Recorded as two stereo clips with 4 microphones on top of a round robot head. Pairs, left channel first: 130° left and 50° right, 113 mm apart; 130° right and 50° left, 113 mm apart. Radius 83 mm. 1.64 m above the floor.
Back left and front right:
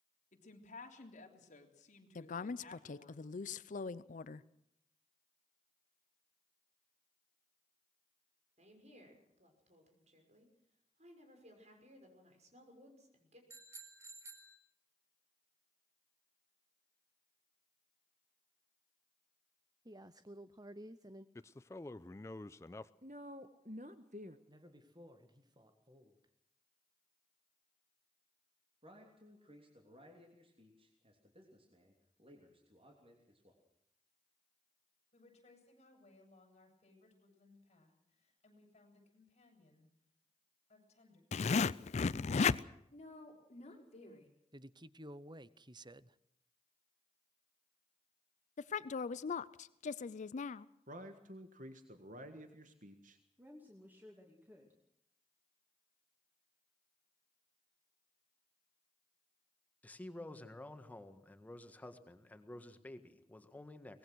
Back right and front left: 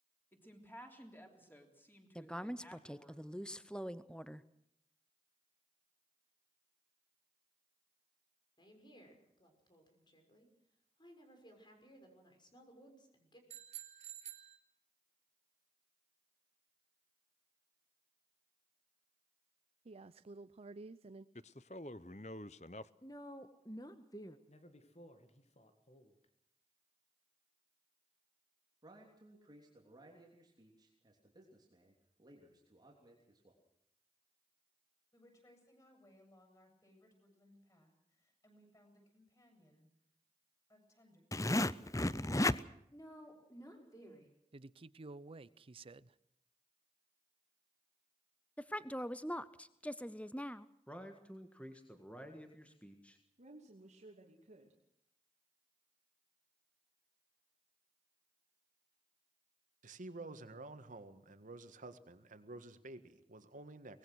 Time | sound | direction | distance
0.3 | a woman speaking | 155° left | 3.5 m
2.1 | a woman speaking | 145° left | 0.7 m
8.6 | a woman speaking | 80° right | 6 m
13.5 | a bicycle bell | 20° left | 2 m
19.9 | a woman speaking | 10° left | 0.6 m
21.4 | a man speaking | 160° right | 0.6 m
23.0 | a woman speaking | 75° right | 0.9 m
24.5 | a man speaking | 105° right | 2 m
28.8 | a man speaking | 5° right | 3.5 m
35.1 | a woman speaking | 165° left | 7.5 m
41.3 | a zipper | 165° left | 0.5 m
42.9 | a woman speaking | 165° left | 5.5 m
44.5 | a man speaking | 5° left | 0.8 m
48.6 | a woman speaking | 150° left | 0.6 m
50.9 | a man speaking | 50° right | 1.7 m
53.4 | a woman speaking | 25° left | 2.5 m
59.8 | a man speaking | 55° left | 1.7 m